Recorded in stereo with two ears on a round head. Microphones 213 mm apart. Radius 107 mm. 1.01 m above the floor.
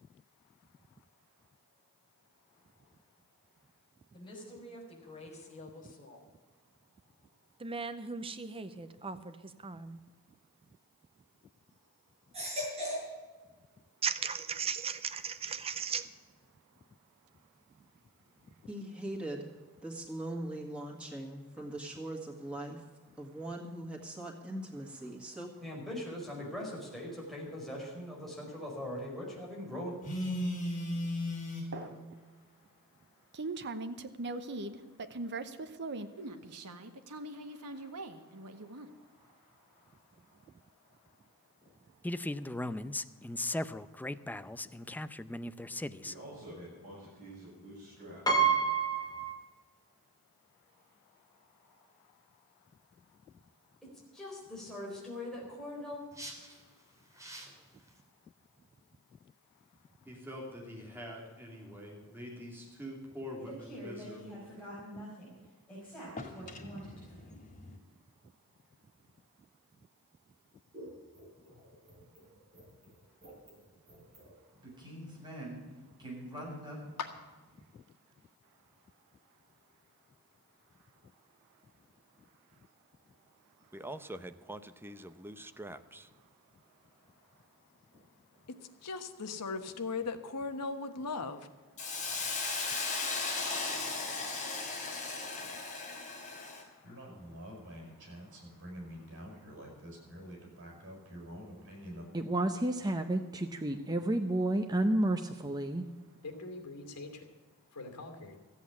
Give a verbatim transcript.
The mystery of the gray seal was solved. The man whom she hated offered his arm. He hated this lonely launching from the shores of life of one who had sought intimacy so... The ambitious and aggressive states obtained possession of the central authority which, having grown... King Charming took no heed, but conversed with Florine. Do not be shy, but tell me how you found your way and what you want. He defeated the Romans in several great battles and captured many of their cities. He also had quantities of loose straps. It's just the sort of story that Cornwall... He felt that he had, anyway, made these two poor women miserable. That he had forgotten nothing, except what he wanted to forget. The king's man can run them. We also had quantities of loose straps. It's just the sort of story that Coronel would love. You're not in love by any chance of bringing me down here like this merely to back up your own opinion of... It was his habit to treat every boy unmercifully. Victory breeds hatred. For the conquered,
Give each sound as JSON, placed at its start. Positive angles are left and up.
{"t": 4.1, "sound": "a woman speaking", "side_deg": 20, "distance_m": 5.5}
{"t": 7.6, "sound": "a woman speaking", "side_deg": -25, "distance_m": 0.7}
{"t": 12.3, "sound": "a baby crying", "side_deg": -30, "distance_m": 7.0}
{"t": 14.0, "sound": "scissors", "side_deg": -25, "distance_m": 0.6}
{"t": 18.7, "sound": "a woman speaking", "side_deg": -5, "distance_m": 1.8}
{"t": 25.6, "sound": "a man speaking", "side_deg": 0, "distance_m": 5.5}
{"t": 30.0, "sound": "a phone buzzing", "side_deg": 35, "distance_m": 6.0}
{"t": 31.7, "sound": "a gunshot", "side_deg": -55, "distance_m": 2.0}
{"t": 33.3, "sound": "a woman speaking", "side_deg": -50, "distance_m": 1.0}
{"t": 36.2, "sound": "a woman speaking", "side_deg": -70, "distance_m": 1.6}
{"t": 42.0, "sound": "a man speaking", "side_deg": 5, "distance_m": 0.5}
{"t": 46.0, "sound": "a man speaking", "side_deg": -35, "distance_m": 7.0}
{"t": 48.3, "sound": "a piano", "side_deg": 15, "distance_m": 2.0}
{"t": 53.8, "sound": "a woman speaking", "side_deg": 0, "distance_m": 4.0}
{"t": 56.1, "sound": "a whoosh", "side_deg": -15, "distance_m": 3.0}
{"t": 60.0, "sound": "a man speaking", "side_deg": -10, "distance_m": 3.0}
{"t": 63.4, "sound": "a woman speaking", "side_deg": 5, "distance_m": 5.5}
{"t": 66.2, "sound": "a drawer", "side_deg": 30, "distance_m": 1.6}
{"t": 70.7, "sound": "scissors", "side_deg": -30, "distance_m": 6.0}
{"t": 74.6, "sound": "a man speaking", "side_deg": -20, "distance_m": 7.5}
{"t": 77.0, "sound": "a clap", "side_deg": 80, "distance_m": 1.8}
{"t": 83.7, "sound": "a man speaking", "side_deg": -10, "distance_m": 0.7}
{"t": 88.5, "sound": "a woman speaking", "side_deg": 75, "distance_m": 1.3}
{"t": 91.8, "sound": "a hiss", "side_deg": 35, "distance_m": 3.5}
{"t": 96.8, "sound": "a man speaking", "side_deg": -55, "distance_m": 7.0}
{"t": 102.1, "sound": "a woman speaking", "side_deg": -15, "distance_m": 0.6}
{"t": 106.2, "sound": "a man speaking", "side_deg": 75, "distance_m": 2.5}